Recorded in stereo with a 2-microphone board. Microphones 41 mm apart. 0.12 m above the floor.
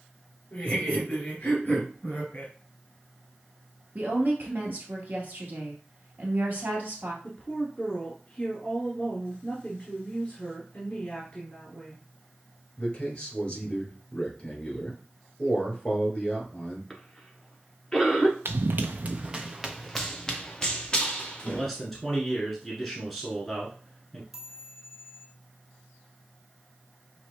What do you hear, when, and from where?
0.5 s laughter: 20° left (ahead or behind), 2.5 m; by 2.5 s 40° left (ahead or behind), 2.0 m
4.0 s a woman speaking: 45° right (ahead or behind), 2 m
7.2 s a woman speaking: 25° left (ahead or behind), 1.4 m
12.8 s a man speaking: 25° left (ahead or behind), 2.5 m
16.9 s a cough: 10° left (ahead or behind), 1.4 m
18.4 s running footsteps: 70° right (ahead or behind), 0.6 m; by 21.7 s 30° left (ahead or behind), 1.8 m
21.5 s a man speaking: centre (ahead or behind), 1.3 m
24.3 s a chime: 5° right (ahead or behind), 1.6 m